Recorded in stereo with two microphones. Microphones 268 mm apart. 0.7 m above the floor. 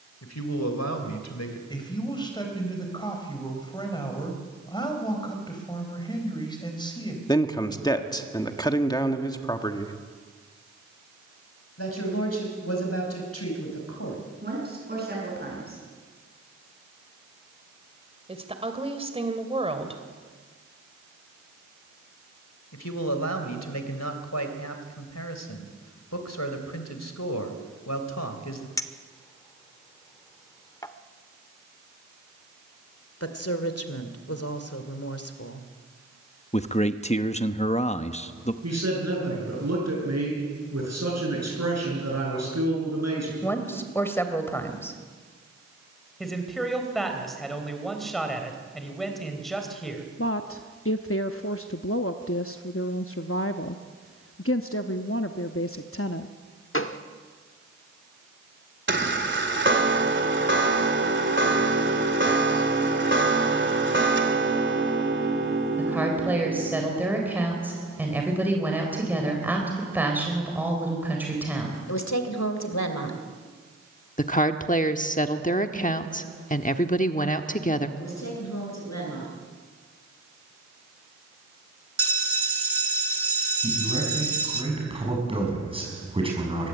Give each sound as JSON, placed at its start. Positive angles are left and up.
{"t": 0.2, "sound": "a man speaking", "side_deg": 75, "distance_m": 3.0}
{"t": 1.7, "sound": "a man speaking", "side_deg": 15, "distance_m": 4.5}
{"t": 7.3, "sound": "a man speaking", "side_deg": 15, "distance_m": 1.5}
{"t": 11.8, "sound": "a man speaking", "side_deg": 65, "distance_m": 4.5}
{"t": 14.4, "sound": "a woman speaking", "side_deg": -35, "distance_m": 9.0}
{"t": 18.3, "sound": "a woman speaking", "side_deg": -20, "distance_m": 2.5}
{"t": 22.7, "sound": "a man speaking", "side_deg": 75, "distance_m": 3.0}
{"t": 28.8, "sound": "a clink", "side_deg": 10, "distance_m": 1.0}
{"t": 33.2, "sound": "a woman speaking", "side_deg": 60, "distance_m": 2.5}
{"t": 36.5, "sound": "a man speaking", "side_deg": 25, "distance_m": 0.9}
{"t": 38.6, "sound": "a man speaking", "side_deg": -70, "distance_m": 7.5}
{"t": 43.4, "sound": "a woman speaking", "side_deg": 10, "distance_m": 2.5}
{"t": 46.2, "sound": "a man speaking", "side_deg": 0, "distance_m": 4.0}
{"t": 50.2, "sound": "a woman speaking", "side_deg": 55, "distance_m": 0.9}
{"t": 56.7, "sound": "a gunshot", "side_deg": 50, "distance_m": 1.1}
{"t": 58.9, "sound": "a chime", "side_deg": -45, "distance_m": 2.5}
{"t": 65.8, "sound": "a woman speaking", "side_deg": -5, "distance_m": 4.0}
{"t": 71.9, "sound": "a woman speaking", "side_deg": 75, "distance_m": 3.0}
{"t": 74.2, "sound": "a woman speaking", "side_deg": 30, "distance_m": 1.2}
{"t": 78.0, "sound": "a woman speaking", "side_deg": 75, "distance_m": 8.5}
{"t": 82.0, "sound": "a bell", "side_deg": -55, "distance_m": 1.8}
{"t": 83.6, "sound": "a man speaking", "side_deg": -20, "distance_m": 6.0}